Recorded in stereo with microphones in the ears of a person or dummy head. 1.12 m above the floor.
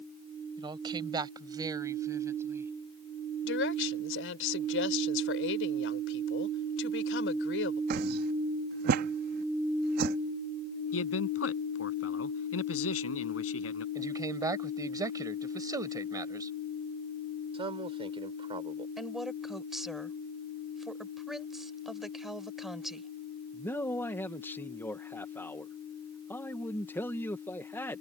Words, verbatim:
It all came back very vividly. Directions and suggestions for aiding young people to become agreeable. He had been put, poor fellow, in a position in which he had no... And you came back with the executor to facilitate matters. Some will think it improbable. And what a coat, sir, for a prince of the Cavalcanti. No, I haven't seen your half hour. I wouldn't tell you if I had.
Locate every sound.
0.6 s a woman speaking: 30° right (ahead or behind); by 2.7 s 15° right (ahead or behind)
3.4 s a woman speaking: 75° left (ahead or behind)
7.9 s a whoosh: 60° right (ahead or behind)
10.9 s a man speaking: 85° left
13.9 s a man speaking: 20° right (ahead or behind)
17.5 s a man speaking: 30° right (ahead or behind)
19.0 s a woman speaking: 5° right (ahead or behind)
23.5 s a man speaking: 10° left (ahead or behind)